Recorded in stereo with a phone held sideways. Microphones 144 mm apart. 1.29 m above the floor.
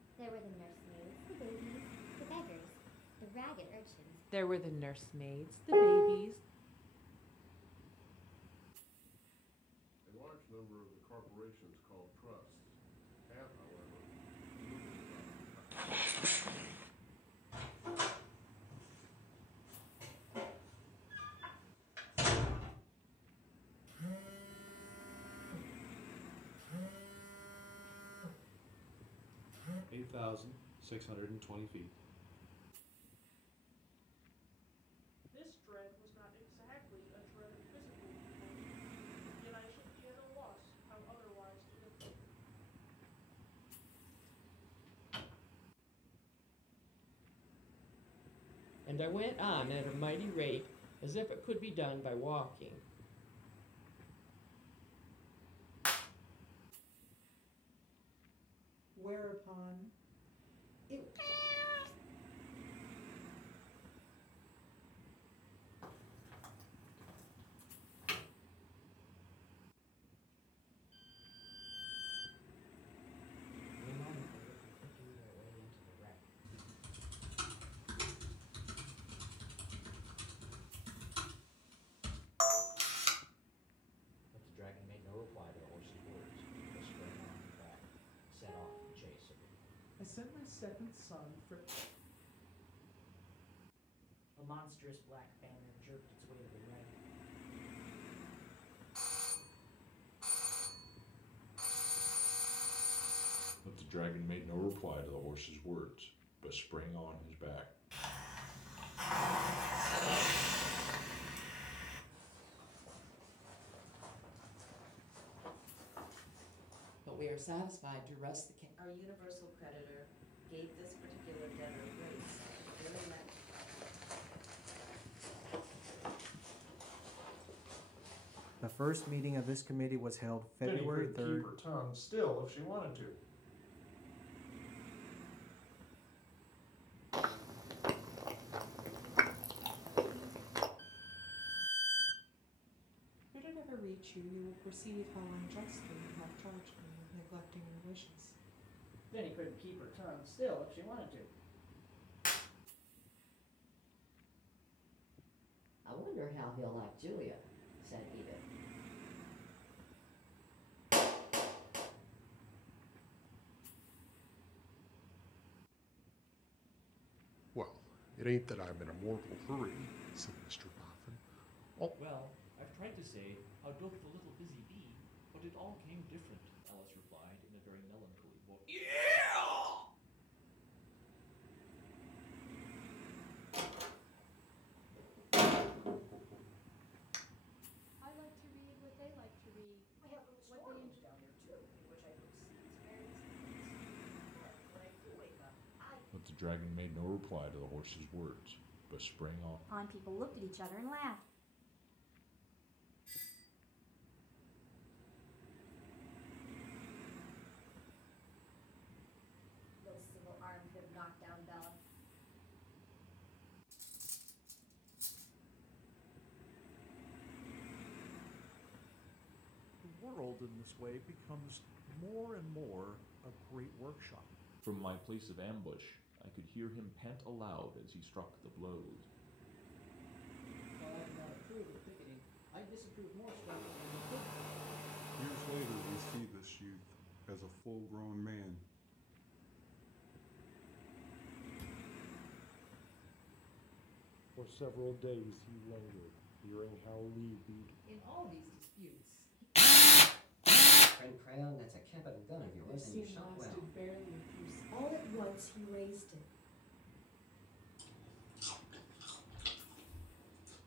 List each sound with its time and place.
0.2 s a woman speaking: 10° right (ahead or behind), 1.2 m; by 4.2 s 75° left (ahead or behind), 1.3 m
4.3 s a woman speaking: 5° left (ahead or behind), 0.6 m
5.7 s a piano: 30° right (ahead or behind), 0.6 m
10.1 s a man speaking: 15° left (ahead or behind), 2.5 m
15.7 s a sneeze: 15° right (ahead or behind), 0.6 m
17.5 s a dog barking: 15° right (ahead or behind), 5 m
23.9 s a phone buzzing: 70° right (ahead or behind), 2.0 m
29.9 s a man speaking: 50° right (ahead or behind), 1.1 m
35.3 s a woman speaking: 25° left (ahead or behind), 3 m
42.0 s a drawer: 5° left (ahead or behind), 4 m
48.9 s a woman speaking: 60° left (ahead or behind), 0.8 m
55.9 s a clap: 10° left (ahead or behind), 0.7 m
59.0 s a woman speaking: 60° right (ahead or behind), 2 m
61.1 s a cat meowing: 25° left (ahead or behind), 0.5 m
65.8 s a crack: 10° right (ahead or behind), 4 m
70.9 s a violin: 55° right (ahead or behind), 1.4 m
73.8 s a man speaking: 15° left (ahead or behind), 4.5 m
76.5 s typing on a keyboard: 40° right (ahead or behind), 3 m
82.4 s a camera shutter: 50° right (ahead or behind), 1.6 m
84.3 s a man speaking: 15° left (ahead or behind), 4.5 m
88.5 s a piano: 20° right (ahead or behind), 1.1 m
90.0 s a woman speaking: 15° left (ahead or behind), 2 m
91.7 s tearing paper: 45° right (ahead or behind), 1.4 m
94.4 s a man speaking: 15° right (ahead or behind), 2.5 m
99.0 s a doorbell: 5° left (ahead or behind), 1.0 m
103.6 s a man speaking: 45° left (ahead or behind), 1.4 m
107.9 s a hiss: 5° right (ahead or behind), 1.7 m
112.1 s footsteps: 35° right (ahead or behind), 3 m; by 117.0 s 35° left (ahead or behind), 3 m
117.1 s a woman speaking: 70° right (ahead or behind), 1.6 m
118.8 s a woman speaking: 10° right (ahead or behind), 3.5 m
122.2 s footsteps: 10° right (ahead or behind), 1.5 m; by 129.6 s 10° left (ahead or behind), 3.5 m
128.6 s a man speaking: 20° right (ahead or behind), 0.5 m
130.6 s a man speaking: 25° left (ahead or behind), 2 m
137.1 s chewing: 25° right (ahead or behind), 0.6 m
140.8 s a violin: 15° left (ahead or behind), 0.5 m
143.3 s a woman speaking: 45° right (ahead or behind), 1.8 m
149.1 s a man speaking: 20° left (ahead or behind), 2.5 m
152.2 s a clap: 85° left, 0.9 m
155.8 s a woman speaking: 85° right, 1.4 m
160.9 s a clap: 70° right (ahead or behind), 1.5 m
167.6 s a man speaking: 5° right (ahead or behind), 0.6 m
172.0 s a man speaking: 70° right (ahead or behind), 1.4 m
178.7 s a shout: centre (ahead or behind), 4 m
183.5 s a door slam: 50° right (ahead or behind), 1.4 m
188.0 s a woman speaking: 20° right (ahead or behind), 1.7 m
190.0 s a man speaking: 10° right (ahead or behind), 4.5 m
196.1 s a man speaking: 40° right (ahead or behind), 0.6 m
199.7 s a woman speaking: 20° right (ahead or behind), 1.1 m
203.1 s a doorbell: 10° left (ahead or behind), 4.5 m
209.8 s a woman speaking: 5° left (ahead or behind), 2.5 m
213.7 s cutlery clinking: 20° right (ahead or behind), 1.0 m
219.8 s a man speaking: 20° right (ahead or behind), 0.6 m
224.7 s a man speaking: 35° right (ahead or behind), 0.7 m
230.8 s a man speaking: 70° right (ahead or behind), 1.3 m
233.3 s a hair dryer: 10° left (ahead or behind), 2 m
235.2 s a man speaking: 20° right (ahead or behind), 0.7 m
241.6 s a thud: 15° left (ahead or behind), 2.5 m
244.4 s a man speaking: 45° left (ahead or behind), 0.6 m
247.8 s a woman speaking: 85° right, 1.6 m
249.6 s a drill: 50° left (ahead or behind), 0.8 m
251.0 s a man speaking: 20° left (ahead or behind), 4.5 m
252.7 s a woman speaking: 5° right (ahead or behind), 2.5 m
254.7 s a woman speaking: 40° left (ahead or behind), 2 m
257.8 s chewing: 20° right (ahead or behind), 4 m